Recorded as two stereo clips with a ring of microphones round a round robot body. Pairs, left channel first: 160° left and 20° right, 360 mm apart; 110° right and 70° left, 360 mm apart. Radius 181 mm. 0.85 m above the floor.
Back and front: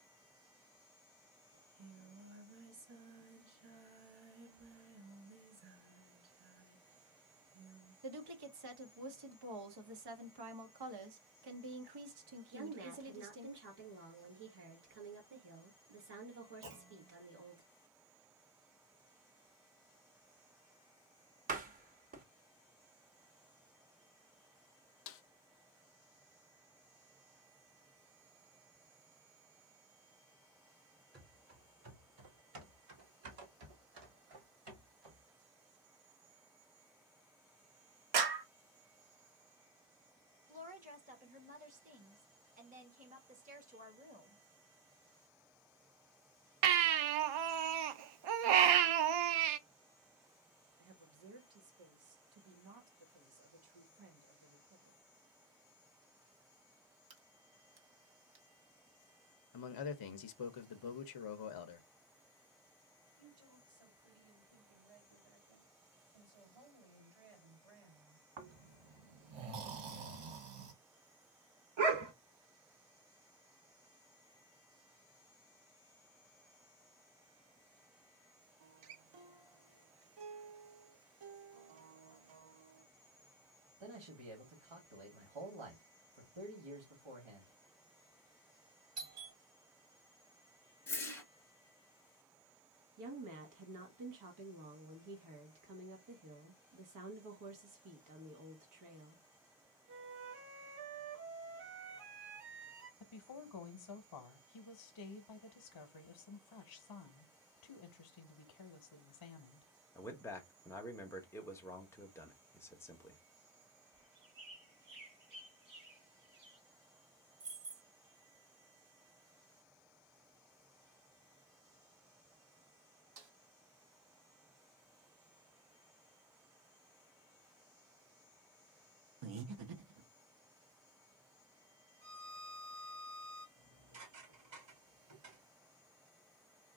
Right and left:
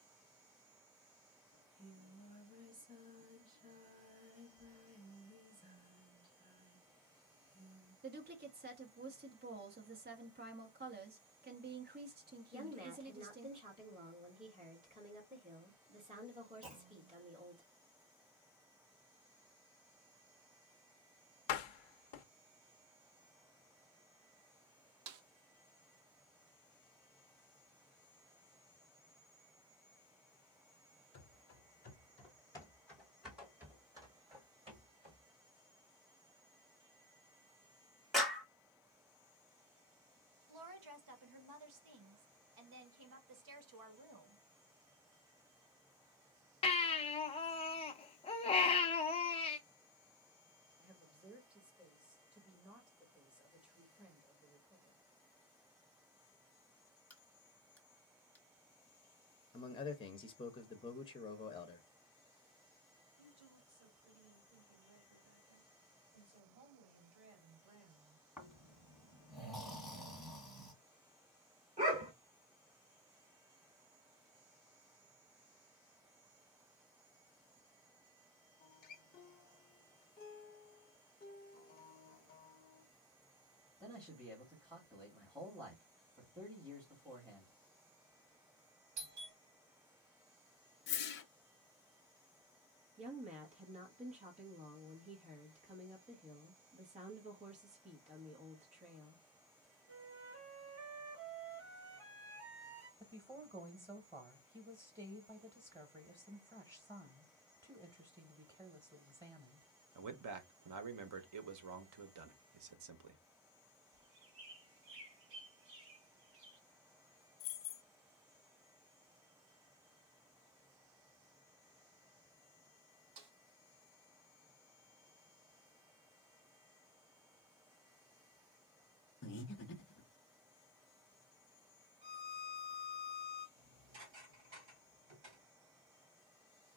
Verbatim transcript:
You are my sunshine, my only sunshine. The duplicate set of worsted balls of the seven primal colors can be increased to include Young Matt easily had not been chopping long when he heard, coming up the hill, the sound of a horse's feet on the old... dressed up in her mother's things, and then came up the stairs to our room. I have observed his face to be not the face of the true friend of the Republic. Among other things, he spoke of the Boguchirovo elder. Then I should be able to calculate my whole life for thirty years beforehand. Young Matt had not been chopping long when he heard, coming up the hill, the sound of a horse's feet on the old trail. But before going so far, he was stayed by the discovery of some fresh sun, too interesting to be carelessly examined. I went back, and I remembered it was wrong to have done it, he said simply.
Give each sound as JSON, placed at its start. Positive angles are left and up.
{"t": 1.5, "sound": "singing", "azimuth_deg": 0, "distance_m": 3.0}
{"t": 8.0, "sound": "a woman speaking", "azimuth_deg": 0, "distance_m": 1.3}
{"t": 12.5, "sound": "a woman speaking", "azimuth_deg": 0, "distance_m": 3.0}
{"t": 16.6, "sound": "a clunk", "azimuth_deg": -5, "distance_m": 1.4}
{"t": 21.5, "sound": "a door slam", "azimuth_deg": -90, "distance_m": 0.8}
{"t": 25.1, "sound": "a snare drum", "azimuth_deg": 105, "distance_m": 0.5}
{"t": 31.1, "sound": "running footsteps", "azimuth_deg": -75, "distance_m": 1.2}
{"t": 38.1, "sound": "a clap", "azimuth_deg": -25, "distance_m": 1.2}
{"t": 40.5, "sound": "a woman speaking", "azimuth_deg": 45, "distance_m": 1.3}
{"t": 46.6, "sound": "a baby crying", "azimuth_deg": -40, "distance_m": 0.5}
{"t": 50.8, "sound": "a woman speaking", "azimuth_deg": -20, "distance_m": 1.6}
{"t": 57.1, "sound": "a crack", "azimuth_deg": -25, "distance_m": 1.5}
{"t": 59.5, "sound": "a man speaking", "azimuth_deg": 170, "distance_m": 0.6}
{"t": 63.2, "sound": "a woman speaking", "azimuth_deg": 5, "distance_m": 3.5}
{"t": 68.4, "sound": "snoring", "azimuth_deg": -20, "distance_m": 1.7}
{"t": 71.8, "sound": "a dog barking", "azimuth_deg": -5, "distance_m": 1.5}
{"t": 78.6, "sound": "a guitar", "azimuth_deg": -45, "distance_m": 0.8}
{"t": 83.8, "sound": "a man speaking", "azimuth_deg": -10, "distance_m": 1.9}
{"t": 89.0, "sound": "a doorbell", "azimuth_deg": 25, "distance_m": 3.5}
{"t": 90.9, "sound": "a whoosh", "azimuth_deg": -125, "distance_m": 0.7}
{"t": 93.0, "sound": "a woman speaking", "azimuth_deg": 0, "distance_m": 1.2}
{"t": 99.9, "sound": "a flute", "azimuth_deg": 20, "distance_m": 1.2}
{"t": 103.0, "sound": "a woman speaking", "azimuth_deg": 145, "distance_m": 1.0}
{"t": 110.0, "sound": "a man speaking", "azimuth_deg": 75, "distance_m": 0.9}
{"t": 113.9, "sound": "a bird", "azimuth_deg": 40, "distance_m": 1.9}
{"t": 117.4, "sound": "keys jangling", "azimuth_deg": -90, "distance_m": 0.5}
{"t": 123.2, "sound": "a snare drum", "azimuth_deg": 25, "distance_m": 2.0}
{"t": 129.2, "sound": "breathing", "azimuth_deg": -55, "distance_m": 0.8}
{"t": 132.0, "sound": "a violin", "azimuth_deg": -5, "distance_m": 1.6}
{"t": 133.6, "sound": "dishes clattering", "azimuth_deg": 25, "distance_m": 3.0}